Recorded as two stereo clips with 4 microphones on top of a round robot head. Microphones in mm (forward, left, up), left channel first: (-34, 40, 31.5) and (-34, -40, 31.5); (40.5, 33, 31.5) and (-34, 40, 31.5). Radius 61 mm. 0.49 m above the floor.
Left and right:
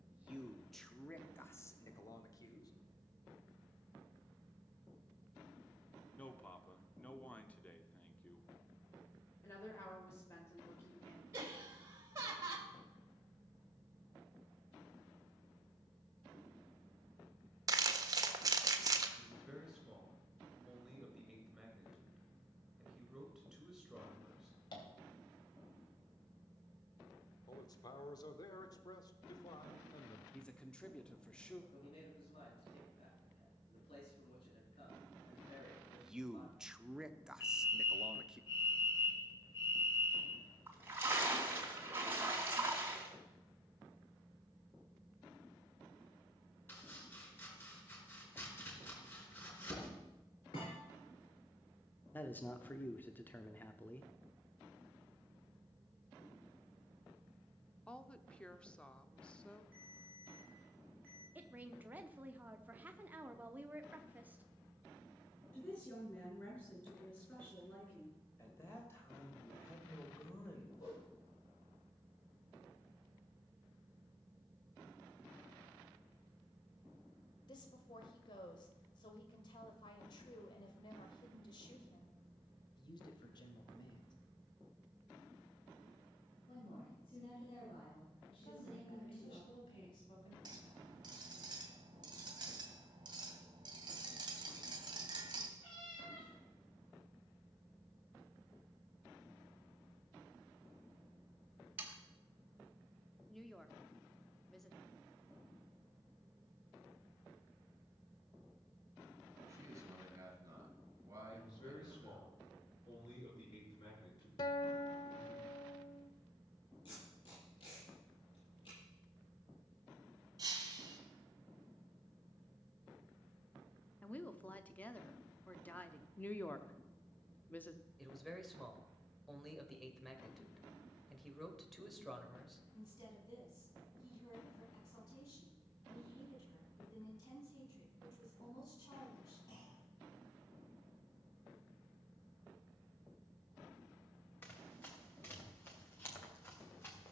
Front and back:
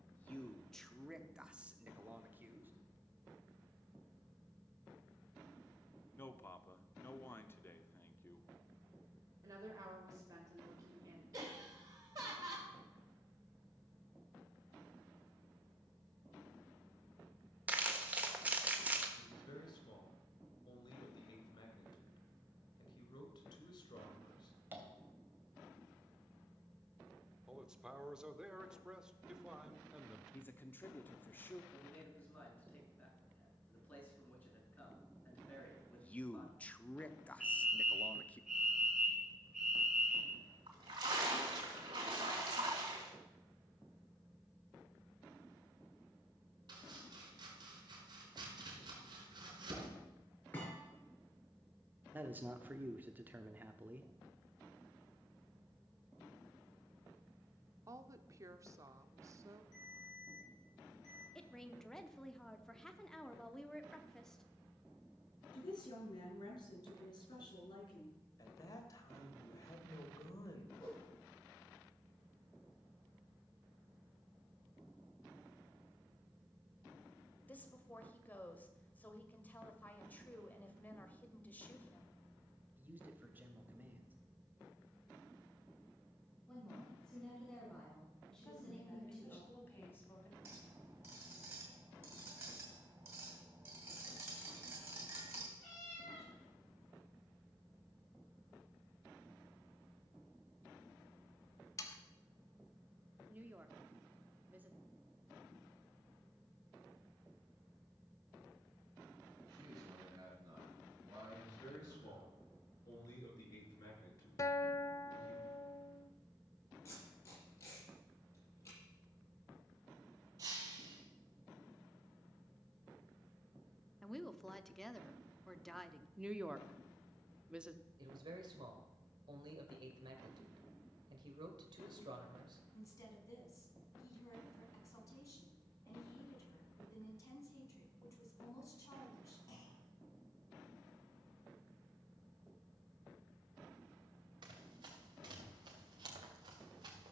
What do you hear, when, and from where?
0.1 s a man speaking: 45° right, 1.0 m; by 2.7 s 115° left, 1.7 m
6.2 s a man speaking: 30° left, 0.9 m
9.4 s a woman speaking: 140° left, 2 m
11.3 s laughter: 140° right, 2.0 m
17.7 s crumpling: 115° right, 1.3 m
19.2 s a man speaking: 5° right, 3 m
24.7 s tapping: 115° left, 3 m
27.5 s a man speaking: 95° left, 1.1 m
30.3 s a man speaking: 20° left, 0.8 m
31.7 s a man speaking: 60° left, 5.5 m
36.0 s a man speaking: 25° right, 0.7 m
37.4 s a fire alarm: 90° left, 3.5 m
40.7 s a splash: 150° right, 3.5 m
46.7 s chopping: 155° left, 5 m
50.5 s a thud: 60° left, 4.5 m
52.1 s a man speaking: 135° left, 0.8 m
57.9 s a woman speaking: 160° left, 0.9 m
59.7 s a ringtone: 15° left, 4.5 m
61.4 s a woman speaking: 80° right, 0.8 m
65.5 s a woman speaking: 15° left, 6.5 m
68.4 s a man speaking: 30° left, 2.5 m
70.8 s a whoosh: 35° left, 7 m
77.5 s a woman speaking: 60° left, 1.9 m
82.8 s a man speaking: 110° left, 2 m
86.5 s a woman speaking: 75° left, 5 m
88.5 s a woman speaking: 55° left, 4 m
90.5 s a clink: 120° right, 2 m
95.6 s a cat meowing: 45° left, 6 m
101.8 s sawing: 30° right, 1.4 m
103.3 s a woman speaking: 175° left, 0.8 m
109.5 s a man speaking: 135° right, 3.5 m
111.3 s a man speaking: 40° left, 8 m
114.4 s a guitar: 45° left, 0.5 m
116.8 s tape being pulled: 45° left, 8.5 m
120.4 s breaking glass: 130° right, 3 m
124.0 s a woman speaking: 75° left, 0.8 m
126.2 s a woman speaking: 115° left, 0.7 m
128.0 s a man speaking: straight behind, 1.7 m
132.7 s a woman speaking: 40° left, 4.5 m
139.5 s a clunk: 35° left, 4.5 m
144.4 s running footsteps: 155° left, 5 m; by 147.1 s 150° left, 3 m